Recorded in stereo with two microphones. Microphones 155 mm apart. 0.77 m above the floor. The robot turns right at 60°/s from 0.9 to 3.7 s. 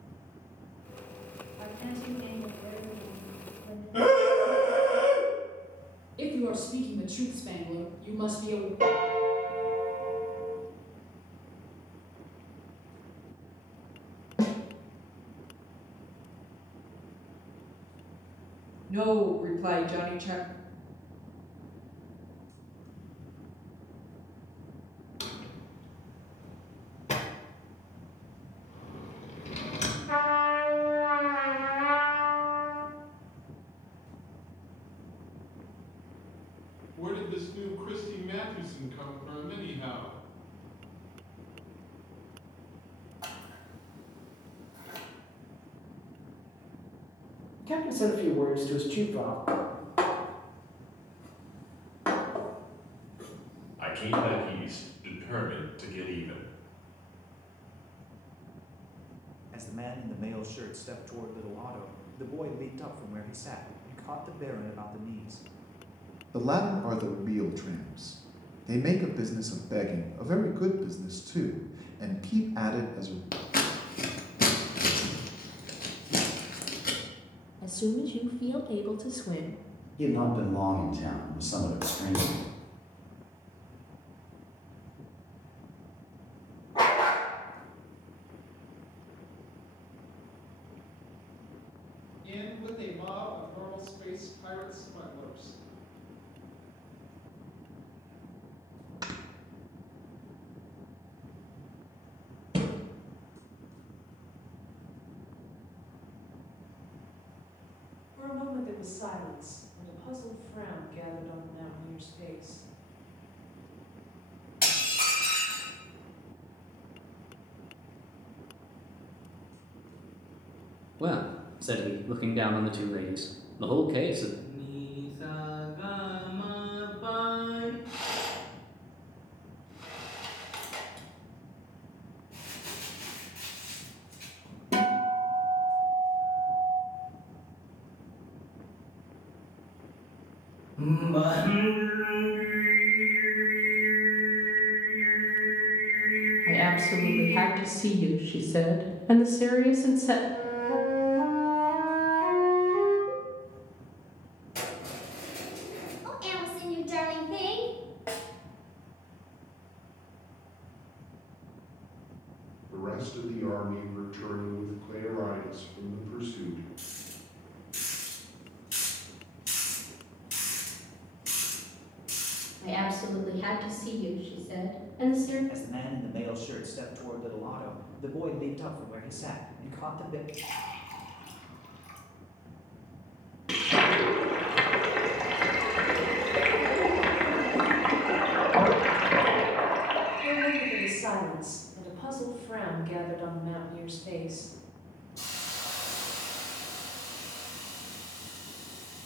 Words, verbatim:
If you are speaking the truth, Spangler, you must be a... No, replied Johnny Chuck. Where did this new Christy Mathewson come from, anyhow? The captain said a few words to his chief fob. I came back east, determined to get even. As the man in the mail shirt stepped toward little Otto, the boy leaped up from where he sat and caught the Baron about the knees. The latter are the real tramps. They make a business of begging, a very good business too, and keep at it as a... As soon as you feel able to swim. He had not been long in town and was somewhat of a stranger. In with a mob of normal space pirate smugglers. For a moment there was silence, and a puzzled frown gathered on the mountaineer's face. Well, said he, looking down on the two ladies, the whole case of... I absolutely had to see you, she said, and the serious and set... Oh, Allison, you darling thing! The rest of the army returning with Clearidas from the pursuit. I absolutely had to see you, she said, and the sir... As the man in the mail shirt stepped toward little Otto, the boy leaped up from where he sat and caught the bit... There was silence, and a puzzled frown gathered on the mountaineer's face.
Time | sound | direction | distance
1.6 | a woman speaking | straight ahead | 1.9 m
3.9 | a scream | 45° left (ahead or behind) | 1.7 m
6.2 | a woman speaking | 30° right (ahead or behind) | 1.2 m
8.8 | a piano | 55° right (ahead or behind) | 0.6 m
14.4 | a snare drum | 20° left (ahead or behind) | 0.6 m
18.9 | a woman speaking | 60° right (ahead or behind) | 0.9 m
25.2 | a drawer | 50° left (ahead or behind) | 0.6 m
30.1 | a trumpet | 80° left | 2.0 m
37.0 | a man speaking | 45° left (ahead or behind) | 1.7 m
43.2 | scissors | 25° right (ahead or behind) | 0.8 m
47.6 | a man speaking | 35° left (ahead or behind) | 1.5 m
49.5 | dishes clattering | 15° left (ahead or behind) | 1.1 m
53.8 | a man speaking | 70° left (ahead or behind) | 1.9 m
59.5 | a man speaking | 15° right (ahead or behind) | 0.7 m
66.3 | a man speaking | 25° right (ahead or behind) | 0.6 m
73.3 | scissors | 70° left (ahead or behind) | 0.6 m
77.6 | a woman speaking | 25° left (ahead or behind) | 0.5 m
80.0 | a man speaking | 45° left (ahead or behind) | 1.2 m
81.8 | writing | 15° right (ahead or behind) | 0.8 m
86.8 | a dog barking | 30° left (ahead or behind) | 1.5 m
92.2 | a woman speaking | 35° left (ahead or behind) | 1.2 m
99.0 | snoring | 25° right (ahead or behind) | 0.5 m
102.5 | a thud | 35° right (ahead or behind) | 0.9 m
108.2 | a woman speaking | 55° left (ahead or behind) | 2.5 m
114.6 | dishes clattering | 70° left (ahead or behind) | 1.6 m
121.0 | a man speaking | 30° right (ahead or behind) | 0.6 m
124.4 | singing | 55° left (ahead or behind) | 1.1 m
127.8 | a rattle | centre (ahead or behind) | 1.3 m
132.3 | crumpling | 75° left (ahead or behind) | 1.6 m
134.7 | a guitar | 45° right (ahead or behind) | 0.7 m
140.8 | singing | 35° left (ahead or behind) | 1.9 m
146.5 | a woman speaking | 15° left (ahead or behind) | 0.9 m
150.3 | a flute | 60° left (ahead or behind) | 1.8 m
153.1 | a cowbell | 25° left (ahead or behind) | 1.5 m
154.6 | keys jangling | 75° left (ahead or behind) | 2 m
156.0 | a woman speaking | 10° right (ahead or behind) | 1.2 m
158.1 | a snare drum | 15° left (ahead or behind) | 0.6 m
162.7 | a man speaking | 45° left (ahead or behind) | 2 m
166.8 | a rattle | 60° left (ahead or behind) | 2.5 m
172.6 | a woman speaking | 65° left (ahead or behind) | 2.0 m
175.5 | a man speaking | 40° left (ahead or behind) | 1.2 m
180.3 | a splash | 50° left (ahead or behind) | 0.6 m
183.5 | a toilet flushing | 5° right (ahead or behind) | 0.7 m
190.2 | a woman speaking | 55° left (ahead or behind) | 1.6 m
195.2 | a hiss | 20° left (ahead or behind) | 0.9 m